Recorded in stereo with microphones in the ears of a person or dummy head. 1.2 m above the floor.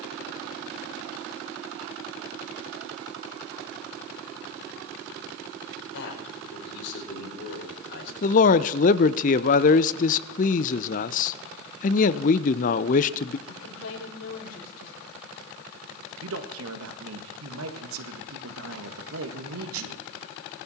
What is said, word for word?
The large liberty of others displeases us, and yet we do not wish to be... You don't care about me. You might consider the people dying of the plague who need you.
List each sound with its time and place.
5.9 s a man speaking: 65° left (ahead or behind), 6 m
8.2 s a man speaking: 40° left (ahead or behind), 0.7 m
13.5 s a woman speaking: 75° left (ahead or behind), 5 m
16.2 s a man speaking: 70° right (ahead or behind), 1.8 m